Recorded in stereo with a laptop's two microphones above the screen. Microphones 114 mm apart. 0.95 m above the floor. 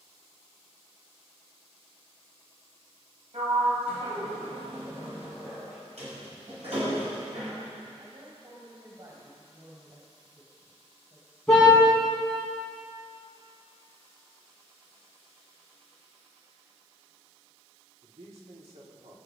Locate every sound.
3.3 s a sliding door: 75° right (ahead or behind), 7 m
8.0 s a woman speaking: 45° right (ahead or behind), 4.5 m
11.5 s a car horn: 10° left (ahead or behind), 5 m
18.0 s a man speaking: 70° right (ahead or behind), 3 m